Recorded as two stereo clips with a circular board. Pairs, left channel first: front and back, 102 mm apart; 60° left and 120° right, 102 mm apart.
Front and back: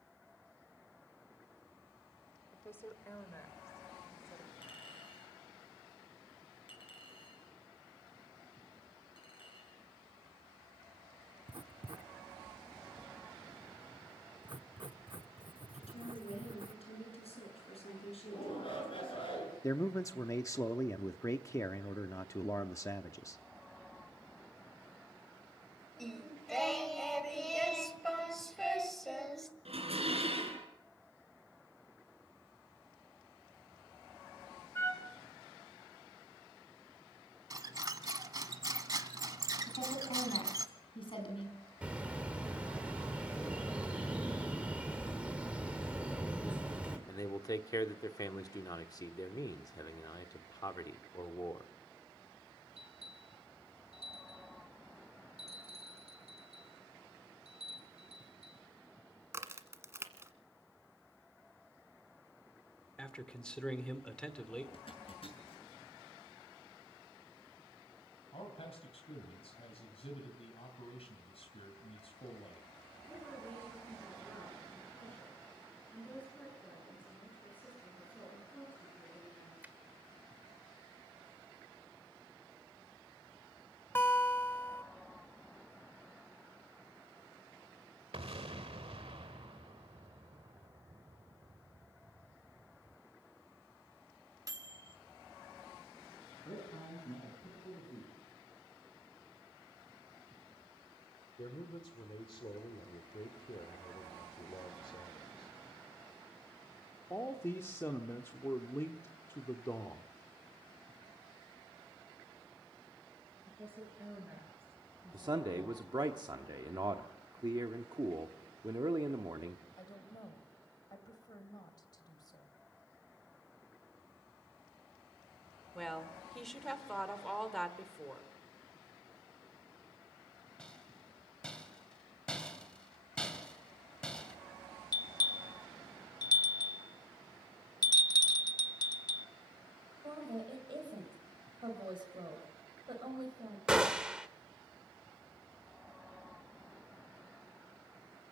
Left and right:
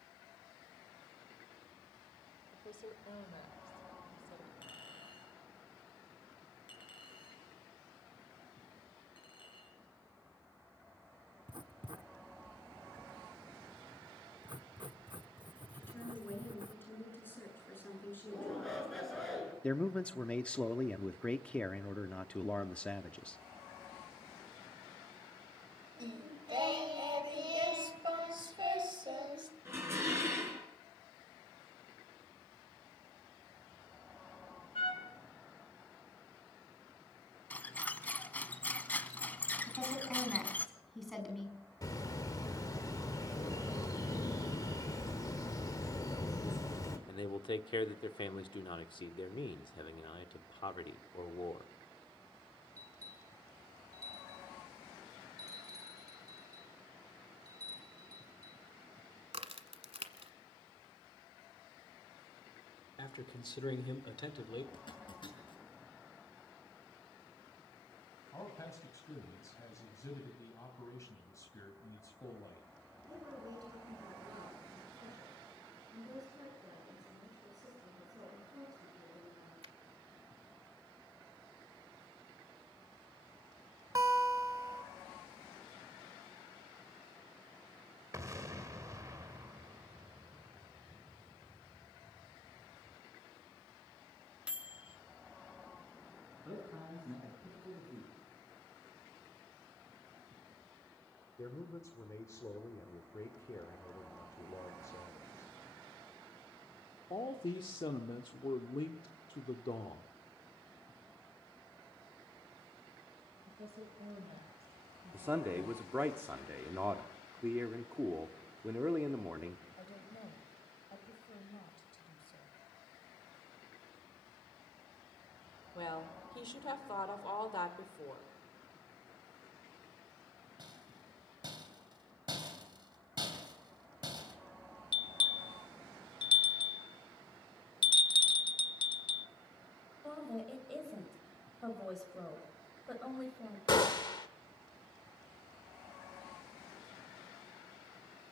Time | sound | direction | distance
2.5 | a woman speaking | 65° left | 1.5 m
4.6 | a clink | 25° left | 5.5 m
11.5 | writing | 155° right | 0.6 m
15.7 | a woman speaking | 10° right | 8 m
18.3 | a shout | 30° right | 8 m
19.6 | a man speaking | 5° right | 0.7 m
26.0 | singing | 85° right | 1.9 m
29.6 | dishes clattering | 175° left | 4.5 m
34.8 | a trumpet | 65° left | 3 m
37.5 | a squeak | 130° left | 1.1 m
39.7 | a woman speaking | 30° right | 6 m
41.8 | a bird | 105° left | 2 m
47.1 | a man speaking | 45° left | 1.0 m
52.8 | a bell | 175° right | 9 m
59.3 | a crack | 120° right | 1.3 m
63.0 | a man speaking | 80° left | 2 m
64.7 | a zipper | 20° left | 6.5 m
68.3 | a man speaking | straight ahead | 3.5 m
73.1 | a woman speaking | 70° right | 8.5 m
79.6 | a finger snap | 110° right | 1.4 m
84.0 | a guitar | 65° right | 1.3 m
88.1 | an explosion | 175° right | 1.8 m
94.5 | a microwave | 170° left | 1.0 m
96.5 | a man speaking | 50° right | 7 m
101.4 | a man speaking | 10° left | 2 m
107.1 | a man speaking | 55° left | 1.1 m
113.5 | a woman speaking | 110° right | 9 m
115.1 | a man speaking | 175° right | 1.0 m
119.8 | a woman speaking | 45° left | 2.5 m
125.8 | a woman speaking | 85° left | 2 m
130.6 | a rattle | 80° right | 3 m
134.9 | a bell | 40° left | 0.6 m
140.0 | a woman speaking | 150° left | 3.5 m
143.7 | a gunshot | 100° left | 1.1 m